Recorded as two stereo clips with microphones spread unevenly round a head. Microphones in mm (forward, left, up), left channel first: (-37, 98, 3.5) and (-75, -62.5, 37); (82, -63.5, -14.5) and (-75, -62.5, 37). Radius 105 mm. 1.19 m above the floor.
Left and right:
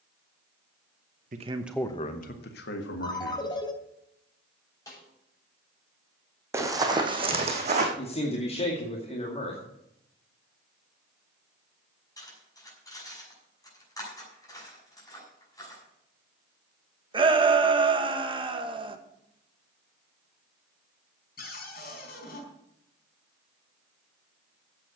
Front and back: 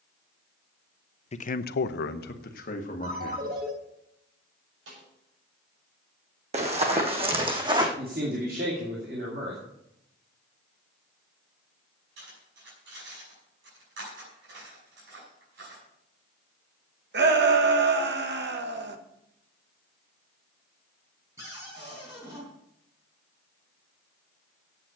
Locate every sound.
1.3 s a man speaking: 45° right, 1.0 m; by 3.6 s 60° left, 2.5 m
3.0 s a ringtone: 145° left, 2 m
4.9 s a snare drum: 145° left, 6.5 m
6.5 s running footsteps: 165° right, 2 m; by 7.9 s 135° right, 2.5 m
8.0 s a man speaking: 130° left, 2 m
12.2 s cutlery clinking: 150° left, 6 m
17.1 s a shout: 165° right, 1.9 m
21.4 s a cupboard door: 110° left, 4 m